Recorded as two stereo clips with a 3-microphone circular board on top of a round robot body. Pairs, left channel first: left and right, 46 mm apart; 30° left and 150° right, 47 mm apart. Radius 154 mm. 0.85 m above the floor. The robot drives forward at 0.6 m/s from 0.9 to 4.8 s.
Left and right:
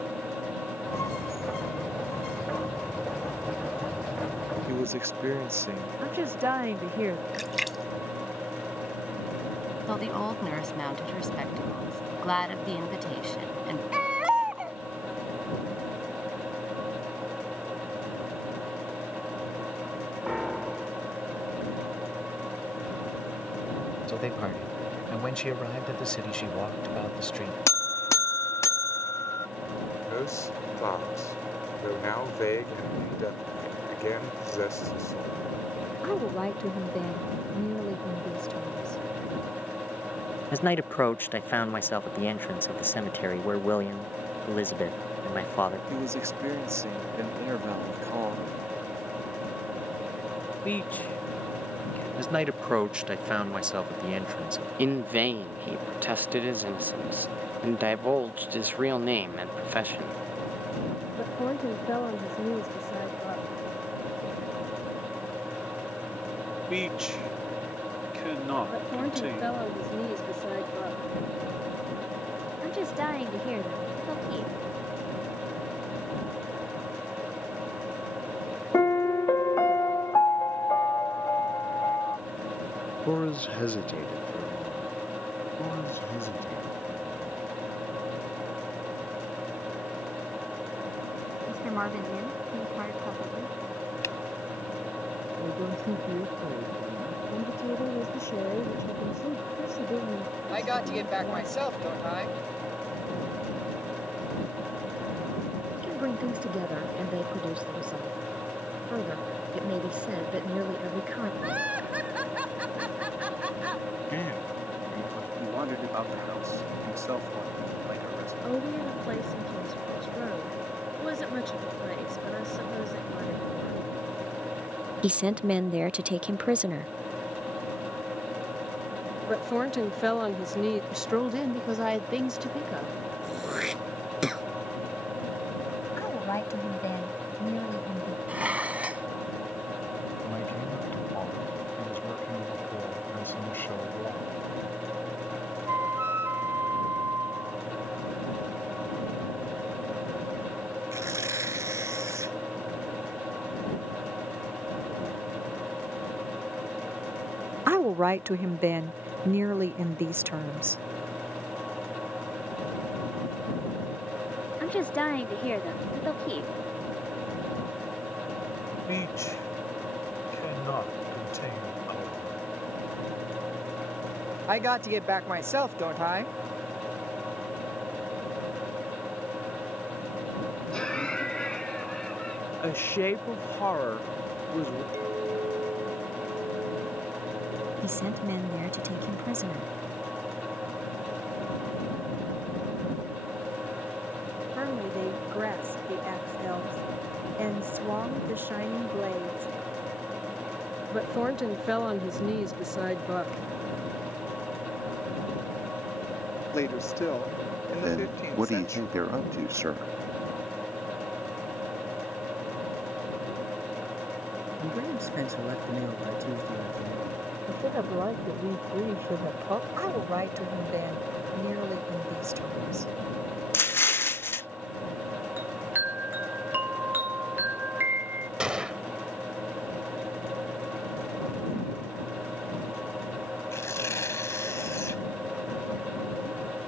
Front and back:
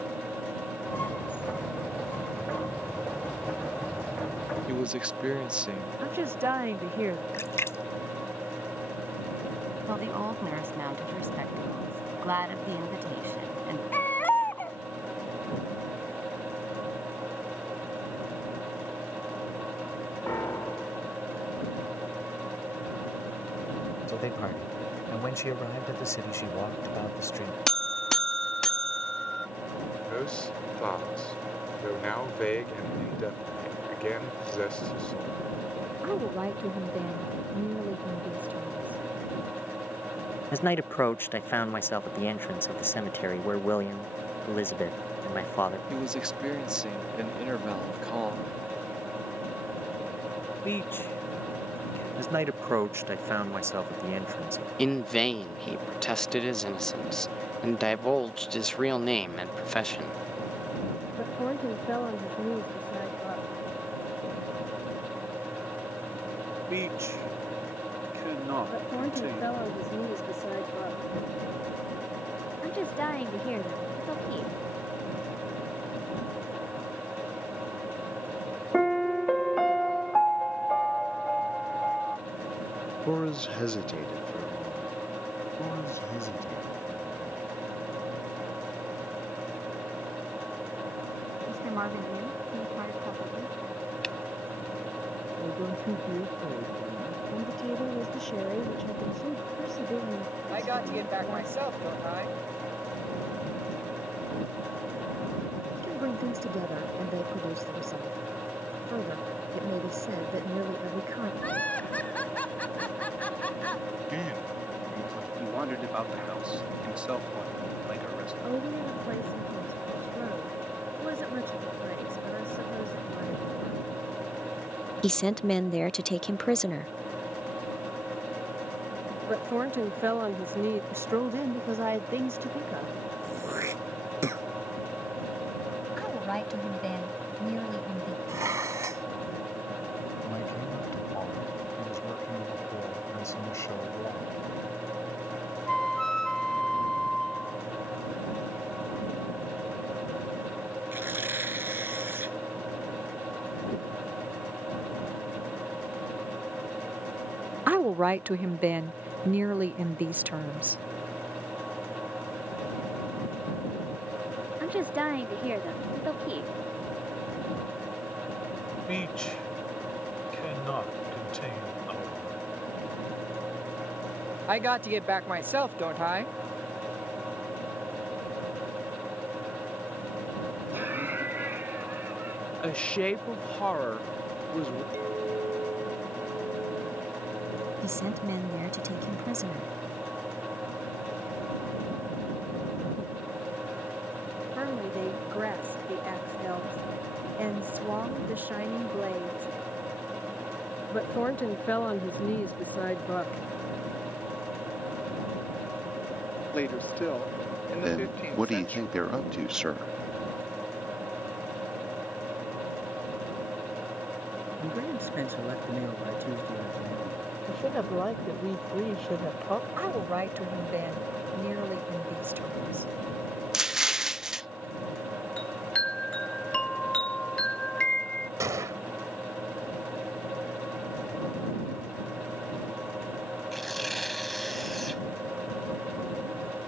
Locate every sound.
4.7 s a man speaking: 85° right; by 5.9 s 90° right
6.0 s a woman speaking: 125° right
7.3 s a splash: straight ahead
9.9 s a woman speaking: 170° left
13.9 s a baby crying: 20° right
20.3 s a piano: 5° right
24.1 s a man speaking: 20° left
27.7 s a buzzer: 105° left
30.1 s a man speaking: 100° left
36.0 s a woman speaking: 160° left
40.5 s a man speaking: 55° left
45.9 s a man speaking: 80° right
50.6 s a man speaking: 45° left
52.2 s a man speaking: 160° right
54.8 s a man speaking: 45° right
61.1 s a woman speaking: 85° left
66.7 s a man speaking: 165° right
68.7 s a woman speaking: 15° left
72.6 s a woman speaking: 20° right
78.7 s a piano: 115° left
83.1 s a man speaking: 80° left
85.6 s a man speaking: 55° left
91.5 s a woman speaking: 160° right
94.0 s a camera shutter: 105° left
95.4 s a woman speaking: 105° right
97.3 s a woman speaking: 115° left
100.5 s a woman speaking: 170° left
105.8 s a woman speaking: 155° right
111.4 s laughter: 30° right
114.0 s a man speaking: 135° left
115.4 s a man speaking: 85° right
118.4 s a woman speaking: 170° left
125.0 s a woman speaking: 40° right
129.3 s a woman speaking: straight behind
130.9 s a woman speaking: 165° right
133.2 s throat clearing: 170° right
136.0 s a woman speaking: 115° left
138.3 s dishes clattering: 150° right
140.2 s a man speaking: 45° left
145.7 s a flute: 50° right
150.9 s tearing paper: 110° right
157.7 s a woman speaking: 110° right
164.6 s a woman speaking: 150° left
168.9 s a man speaking: 100° left
174.5 s a woman speaking: 110° right
180.7 s laughter: 165° left
182.6 s a woman speaking: 90° left
184.9 s a clink: 115° right
187.8 s a woman speaking: 125° right
194.6 s a woman speaking: 115° right
200.9 s a woman speaking: 15° right
206.5 s a woman speaking: 85° left
207.8 s a man speaking: 75° right
214.6 s a man speaking: 110° right
217.5 s a woman speaking: 55° right
219.8 s a woman speaking: 110° right
223.5 s an explosion: 130° left
225.4 s a chime: 40° right
228.4 s a gunshot: 160° right
233.5 s tearing paper: 115° left